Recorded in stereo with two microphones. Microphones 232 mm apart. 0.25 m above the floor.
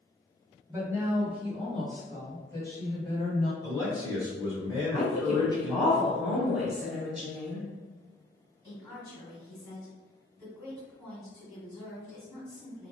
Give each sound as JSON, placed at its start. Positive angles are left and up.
{"t": 0.7, "sound": "a woman speaking", "side_deg": -15, "distance_m": 1.6}
{"t": 3.6, "sound": "a man speaking", "side_deg": 15, "distance_m": 1.9}
{"t": 4.9, "sound": "a woman speaking", "side_deg": -5, "distance_m": 1.2}
{"t": 8.6, "sound": "a woman speaking", "side_deg": 5, "distance_m": 2.0}